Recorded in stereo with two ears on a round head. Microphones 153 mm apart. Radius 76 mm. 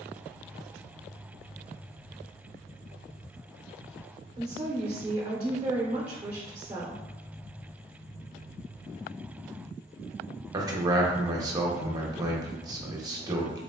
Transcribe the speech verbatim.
And so, you see, I do very much wish to sell. After wrapping myself in my blankets, I still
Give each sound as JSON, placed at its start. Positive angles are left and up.
{"t": 4.4, "sound": "a woman speaking", "side_deg": -25, "distance_m": 1.2}
{"t": 10.5, "sound": "a man speaking", "side_deg": -20, "distance_m": 0.8}